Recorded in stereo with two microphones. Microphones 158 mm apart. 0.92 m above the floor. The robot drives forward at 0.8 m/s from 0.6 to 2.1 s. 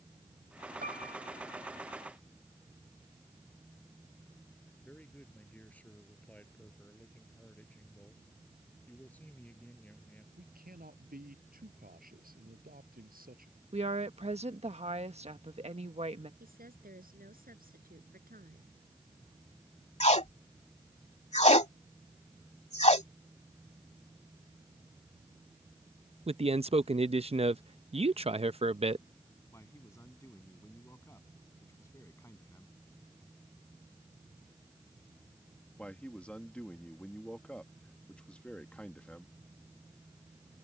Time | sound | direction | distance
0.8 | a piano | 60° right (ahead or behind) | ?
4.8 | a man speaking | 10° left (ahead or behind) | ?
10.4 | a man speaking | 65° right (ahead or behind) | ?
13.7 | a woman speaking | 40° right (ahead or behind) | ?
16.4 | a woman speaking | 65° right (ahead or behind) | ?
20.0 | tape being pulled | 45° left (ahead or behind) | ?
26.3 | a man speaking | 40° right (ahead or behind) | ?
29.5 | a man speaking | 20° left (ahead or behind) | ?
35.8 | a man speaking | 10° left (ahead or behind) | ?